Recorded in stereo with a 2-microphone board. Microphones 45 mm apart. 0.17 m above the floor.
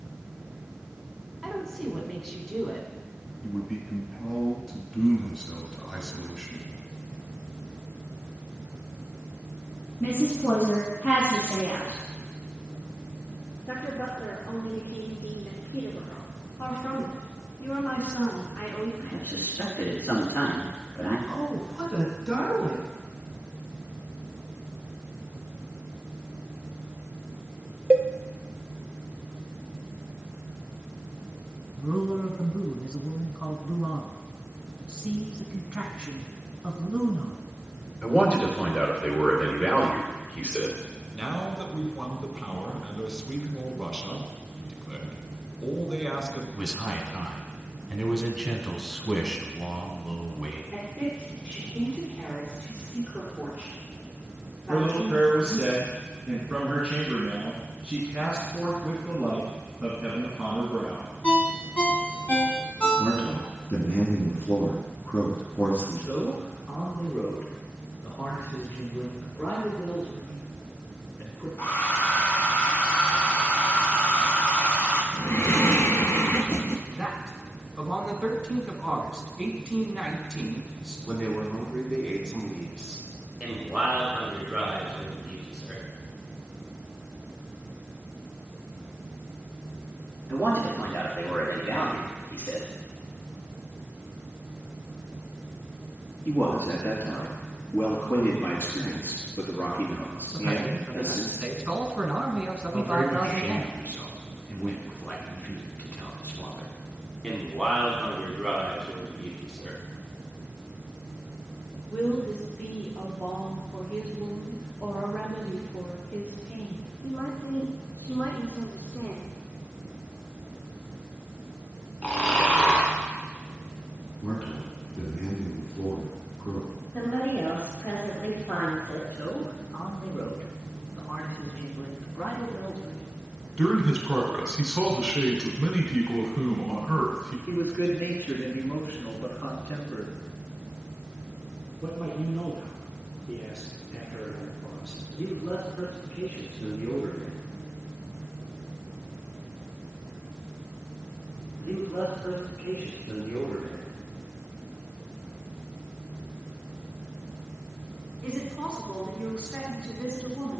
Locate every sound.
1.4 s a woman speaking: 5° left (ahead or behind), 1.2 m
3.4 s a man speaking: 10° left (ahead or behind), 2.5 m
10.0 s a woman speaking: 40° left (ahead or behind), 2 m
13.7 s a woman speaking: 55° left (ahead or behind), 3 m
16.6 s a woman speaking: 35° left (ahead or behind), 2.5 m
19.0 s a man speaking: 45° left (ahead or behind), 2.0 m
21.3 s a woman speaking: 10° right (ahead or behind), 1.5 m
27.9 s a cowbell: 20° right (ahead or behind), 0.7 m
31.8 s a man speaking: 25° right (ahead or behind), 1.1 m
38.0 s a man speaking: 25° left (ahead or behind), 2.5 m
41.1 s a man speaking: 5° left (ahead or behind), 1.3 m
46.5 s a man speaking: 10° right (ahead or behind), 1.0 m
50.7 s a woman speaking: 20° left (ahead or behind), 3 m
54.7 s a man speaking: 15° right (ahead or behind), 1.9 m
61.2 s a ringtone: 30° left (ahead or behind), 0.7 m
63.0 s a man speaking: 45° left (ahead or behind), 1.4 m
66.0 s a man speaking: 30° left (ahead or behind), 3 m
71.6 s a hair dryer: 40° left (ahead or behind), 0.9 m
75.1 s breathing: 70° left (ahead or behind), 0.8 m
76.9 s a man speaking: 5° left (ahead or behind), 1.4 m
81.1 s a man speaking: 20° left (ahead or behind), 1.3 m
83.4 s a man speaking: centre (ahead or behind), 2.5 m
90.3 s a man speaking: 45° left (ahead or behind), 3 m
96.2 s a man speaking: 60° left (ahead or behind), 3 m
100.3 s a man speaking: 20° right (ahead or behind), 1.5 m
102.7 s a man speaking: 30° left (ahead or behind), 2 m
107.2 s a man speaking: 15° left (ahead or behind), 1.2 m
111.9 s a woman speaking: 25° left (ahead or behind), 3 m
117.0 s a woman speaking: 45° left (ahead or behind), 2.5 m
122.0 s snoring: 25° left (ahead or behind), 1.4 m
124.2 s a man speaking: 20° left (ahead or behind), 1.8 m
126.9 s a woman speaking: 45° left (ahead or behind), 3.5 m
129.1 s a man speaking: 40° left (ahead or behind), 1.7 m
133.6 s a man speaking: 5° right (ahead or behind), 1.1 m
137.5 s a man speaking: 45° left (ahead or behind), 1.5 m
141.8 s a man speaking: 15° left (ahead or behind), 1.4 m
145.1 s a man speaking: 40° left (ahead or behind), 2 m
151.6 s a man speaking: 40° left (ahead or behind), 3 m
158.2 s a woman speaking: 15° left (ahead or behind), 1.9 m